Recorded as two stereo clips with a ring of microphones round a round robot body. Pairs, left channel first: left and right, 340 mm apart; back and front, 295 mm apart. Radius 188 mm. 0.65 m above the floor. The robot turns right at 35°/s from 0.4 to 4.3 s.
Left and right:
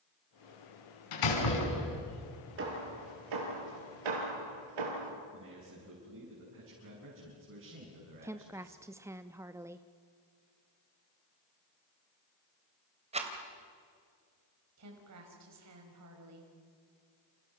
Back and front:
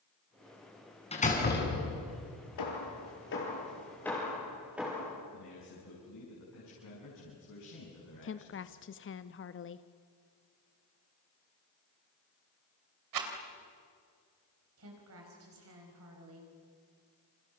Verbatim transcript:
The mayor said locally that the Petrograd residents were ashamed of their Kent actions. grasped his hand heartily. Kent grasped his hand heartily.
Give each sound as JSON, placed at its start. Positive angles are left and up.
{"t": 1.1, "sound": "a door slam", "azimuth_deg": 110, "distance_m": 5.5}
{"t": 2.6, "sound": "hammering", "azimuth_deg": -145, "distance_m": 5.0}
{"t": 5.3, "sound": "a man speaking", "azimuth_deg": -145, "distance_m": 7.0}
{"t": 8.2, "sound": "a woman speaking", "azimuth_deg": -170, "distance_m": 0.8}
{"t": 13.1, "sound": "a rattle", "azimuth_deg": -20, "distance_m": 3.0}
{"t": 14.8, "sound": "a woman speaking", "azimuth_deg": -45, "distance_m": 5.0}